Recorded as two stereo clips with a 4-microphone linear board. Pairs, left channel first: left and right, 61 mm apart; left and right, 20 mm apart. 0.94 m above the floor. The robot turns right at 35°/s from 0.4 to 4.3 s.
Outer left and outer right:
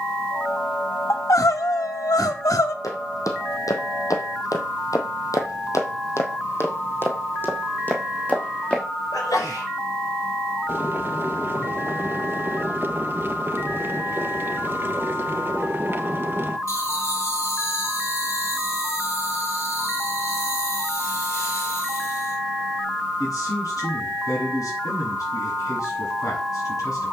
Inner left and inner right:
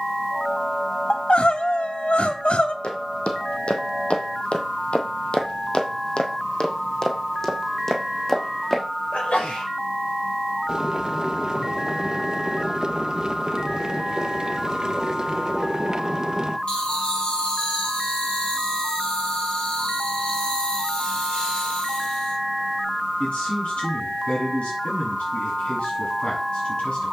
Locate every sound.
1.1 s crying: 60° left, 1.1 m; by 2.7 s 115° left, 1.1 m
2.8 s footsteps: 70° left (ahead or behind), 3 m; by 8.8 s 20° left (ahead or behind), 4 m
9.1 s a sneeze: 80° left, 5 m
10.7 s boiling: 35° right (ahead or behind), 1.2 m
16.7 s laughter: 55° left (ahead or behind), 4 m
23.2 s a man speaking: 70° left (ahead or behind), 7 m